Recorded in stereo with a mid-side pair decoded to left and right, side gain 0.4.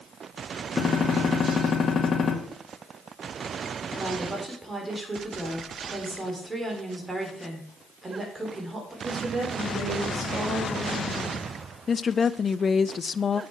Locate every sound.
0.8 s a gunshot: 45° left, 2.5 m
4.0 s a woman speaking: 25° right, 4 m
9.0 s a woman speaking: 40° right, 5.5 m
11.9 s a woman speaking: 40° left, 0.6 m